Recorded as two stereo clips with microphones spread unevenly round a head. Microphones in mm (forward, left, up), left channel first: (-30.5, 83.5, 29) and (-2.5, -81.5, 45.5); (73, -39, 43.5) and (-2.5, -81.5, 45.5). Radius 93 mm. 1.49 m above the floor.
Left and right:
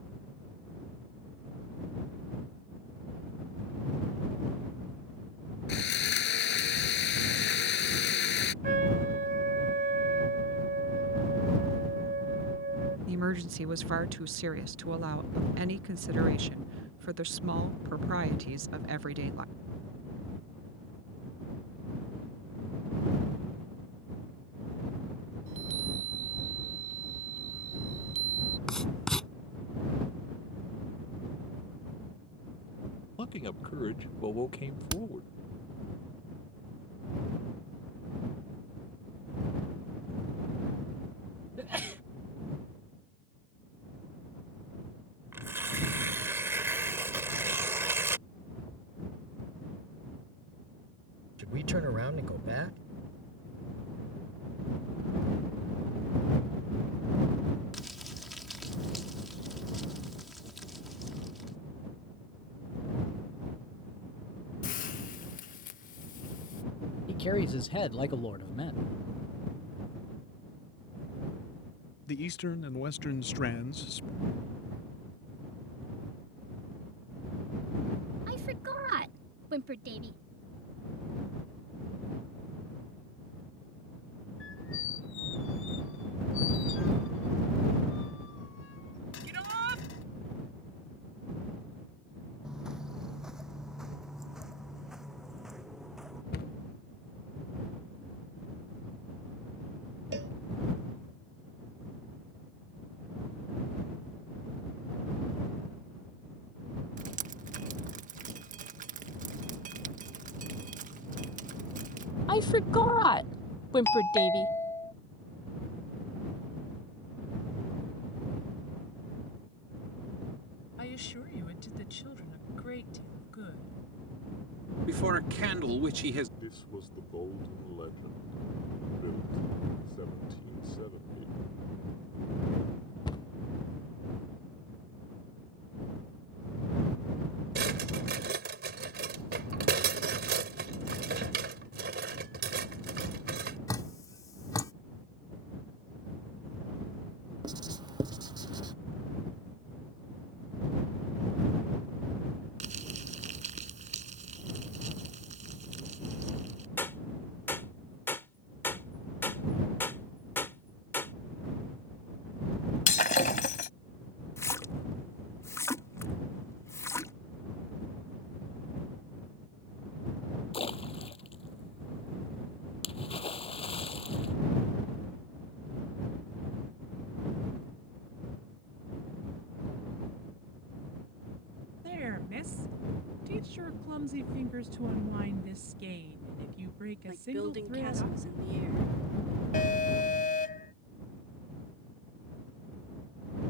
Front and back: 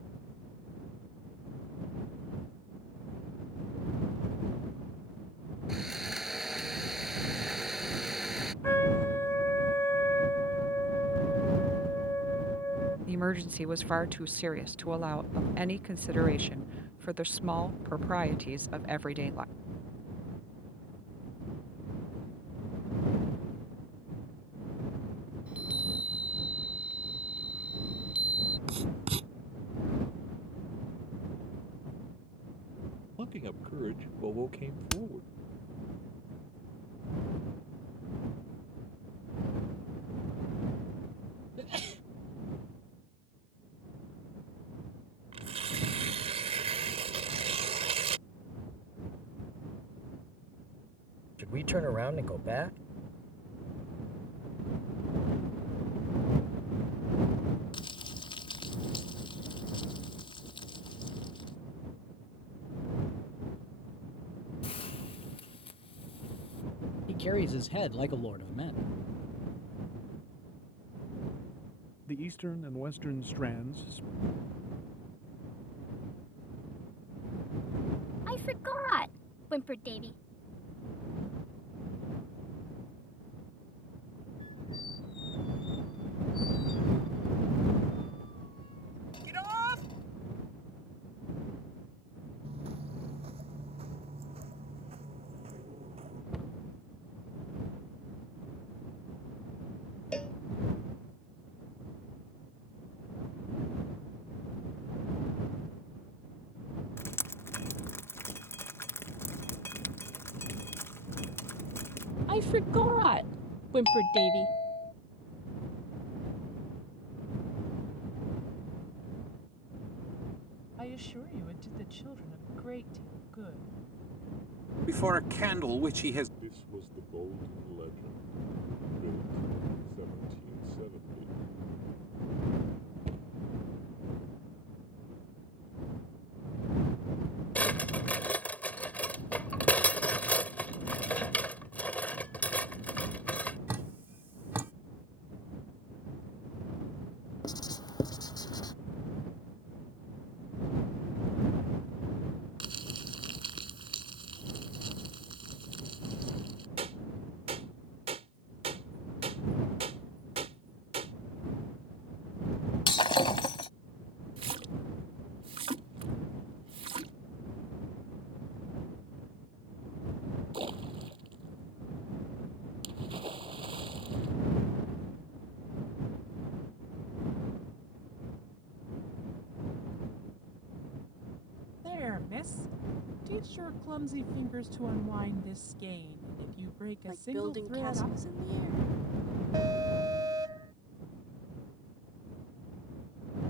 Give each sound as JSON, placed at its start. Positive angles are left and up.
{"t": 5.7, "sound": "sawing", "azimuth_deg": 120}
{"t": 8.6, "sound": "a trumpet", "azimuth_deg": -35}
{"t": 13.1, "sound": "a woman speaking", "azimuth_deg": -80}
{"t": 25.5, "sound": "a chime", "azimuth_deg": -75}
{"t": 28.7, "sound": "writing", "azimuth_deg": -175}
{"t": 33.2, "sound": "a man speaking", "azimuth_deg": 160}
{"t": 34.9, "sound": "hammering", "azimuth_deg": -50}
{"t": 41.6, "sound": "a sneeze", "azimuth_deg": -160}
{"t": 45.3, "sound": "tearing paper", "azimuth_deg": -155}
{"t": 48.7, "sound": "a thud", "azimuth_deg": 160}
{"t": 51.4, "sound": "a man speaking", "azimuth_deg": -85}
{"t": 57.7, "sound": "crumpling", "azimuth_deg": 10}
{"t": 64.6, "sound": "a hiss", "azimuth_deg": 55}
{"t": 67.1, "sound": "a man speaking", "azimuth_deg": 35}
{"t": 72.1, "sound": "a man speaking", "azimuth_deg": 100}
{"t": 78.3, "sound": "a woman speaking", "azimuth_deg": -45}
{"t": 84.4, "sound": "a squeak", "azimuth_deg": 85}
{"t": 89.2, "sound": "a shout", "azimuth_deg": -95}
{"t": 92.4, "sound": "footsteps", "azimuth_deg": -165}
{"t": 96.3, "sound": "a cupboard door", "azimuth_deg": 125}
{"t": 100.1, "sound": "a cowbell", "azimuth_deg": -50}
{"t": 107.0, "sound": "dripping", "azimuth_deg": -35}
{"t": 112.3, "sound": "a woman speaking", "azimuth_deg": 165}
{"t": 113.9, "sound": "a doorbell", "azimuth_deg": 25}
{"t": 120.8, "sound": "a woman speaking", "azimuth_deg": 115}
{"t": 124.9, "sound": "a man speaking", "azimuth_deg": -90}
{"t": 126.4, "sound": "a man speaking", "azimuth_deg": 165}
{"t": 133.1, "sound": "a cupboard door", "azimuth_deg": 165}
{"t": 137.6, "sound": "a drawer", "azimuth_deg": -45}
{"t": 143.7, "sound": "dripping", "azimuth_deg": 160}
{"t": 147.4, "sound": "writing", "azimuth_deg": -15}
{"t": 152.6, "sound": "crumpling", "azimuth_deg": -130}
{"t": 156.8, "sound": "a gunshot", "azimuth_deg": 180}
{"t": 162.9, "sound": "breaking glass", "azimuth_deg": 55}
{"t": 164.4, "sound": "a splash", "azimuth_deg": 175}
{"t": 170.5, "sound": "a splash", "azimuth_deg": 155}
{"t": 181.8, "sound": "a woman speaking", "azimuth_deg": -110}
{"t": 187.1, "sound": "a woman speaking", "azimuth_deg": -110}
{"t": 189.5, "sound": "an alarm", "azimuth_deg": 145}